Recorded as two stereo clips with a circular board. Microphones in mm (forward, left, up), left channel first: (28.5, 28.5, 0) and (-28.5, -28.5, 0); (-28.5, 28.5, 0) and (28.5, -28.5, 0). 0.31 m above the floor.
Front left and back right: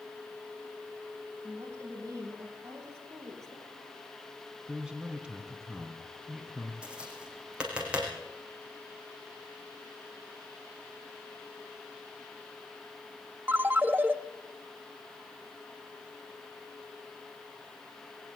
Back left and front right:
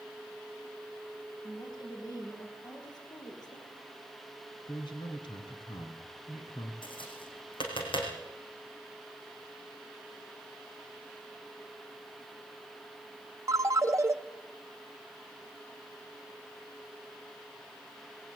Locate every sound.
1.4 s a woman speaking: 170° left, 7 m; by 3.7 s 175° left, 8.5 m
4.7 s a man speaking: 145° left, 2.5 m
6.8 s tapping: 150° left, 4.5 m
13.5 s a ringtone: 80° right, 1.0 m